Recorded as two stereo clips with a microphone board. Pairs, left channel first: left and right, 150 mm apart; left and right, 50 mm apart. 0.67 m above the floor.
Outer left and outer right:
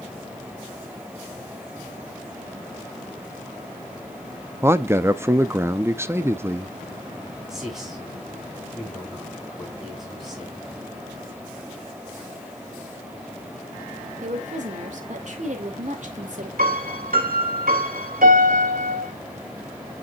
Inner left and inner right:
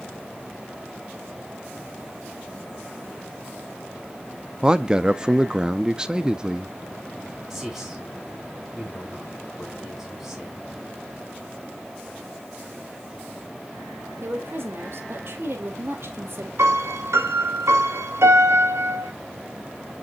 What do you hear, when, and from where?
4.6 s a man speaking: 15° right (ahead or behind), 0.6 m
7.5 s a man speaking: 5° right (ahead or behind), 5.5 m
14.2 s a woman speaking: 55° right (ahead or behind), 2.5 m
16.6 s a piano: 70° right (ahead or behind), 2.0 m